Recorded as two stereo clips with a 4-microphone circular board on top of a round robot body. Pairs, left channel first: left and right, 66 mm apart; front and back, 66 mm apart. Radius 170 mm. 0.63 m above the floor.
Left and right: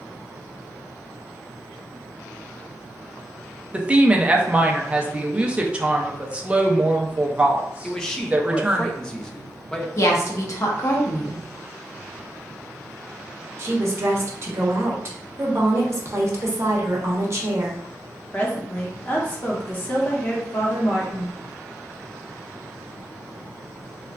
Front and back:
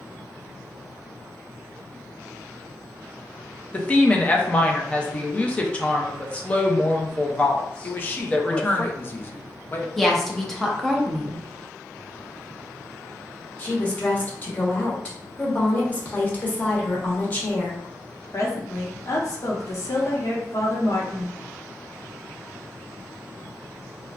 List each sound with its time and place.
3.7 s a woman speaking: 45° right, 0.7 m
7.8 s a man speaking: 20° left, 0.7 m
10.0 s a woman speaking: 85° left, 1.0 m
13.6 s a woman speaking: 55° right, 1.0 m
18.3 s a woman speaking: 30° left, 1.0 m